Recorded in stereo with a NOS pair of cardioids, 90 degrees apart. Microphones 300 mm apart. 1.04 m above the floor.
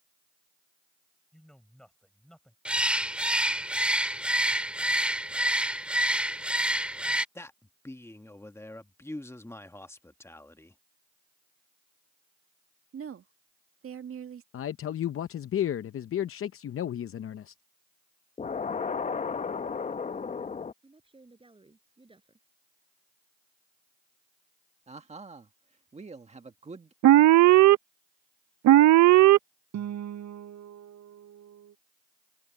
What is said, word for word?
You know nothing, nothing. That being over there abuses my hospitality. No, they are merely... I tell you, watch his beard. If his beard shakes, you know he is in earnest. I'm up here in the gallery. You duffer. Aha! We'll have a good...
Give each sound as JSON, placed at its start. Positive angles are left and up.
{"t": 1.3, "sound": "a man speaking", "azimuth_deg": 0}
{"t": 2.6, "sound": "a bird", "azimuth_deg": -5}
{"t": 7.3, "sound": "a man speaking", "azimuth_deg": 10}
{"t": 12.9, "sound": "a woman speaking", "azimuth_deg": -45}
{"t": 14.5, "sound": "a man speaking", "azimuth_deg": 45}
{"t": 18.4, "sound": "an explosion", "azimuth_deg": 25}
{"t": 20.8, "sound": "a woman speaking", "azimuth_deg": -15}
{"t": 24.9, "sound": "a man speaking", "azimuth_deg": -20}
{"t": 27.0, "sound": "an alarm", "azimuth_deg": -70}
{"t": 29.7, "sound": "a guitar", "azimuth_deg": -65}